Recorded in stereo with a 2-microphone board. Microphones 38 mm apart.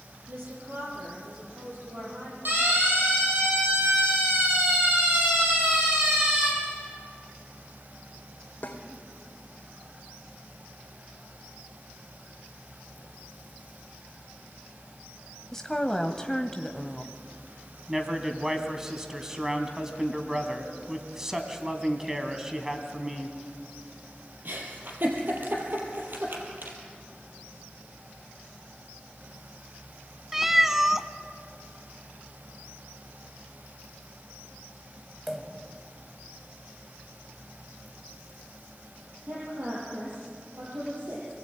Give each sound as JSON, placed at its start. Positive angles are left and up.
{"t": 0.3, "sound": "a woman speaking", "side_deg": -75, "distance_m": 7.0}
{"t": 2.5, "sound": "a siren", "side_deg": -65, "distance_m": 9.5}
{"t": 8.6, "sound": "a snare drum", "side_deg": 45, "distance_m": 4.0}
{"t": 15.5, "sound": "a woman speaking", "side_deg": 10, "distance_m": 1.0}
{"t": 17.9, "sound": "a man speaking", "side_deg": -15, "distance_m": 2.5}
{"t": 24.4, "sound": "a giggle", "side_deg": -60, "distance_m": 4.0}
{"t": 30.3, "sound": "a cat meowing", "side_deg": -10, "distance_m": 0.9}
{"t": 35.3, "sound": "a pop", "side_deg": 0, "distance_m": 1.3}
{"t": 39.3, "sound": "a woman speaking", "side_deg": -55, "distance_m": 6.5}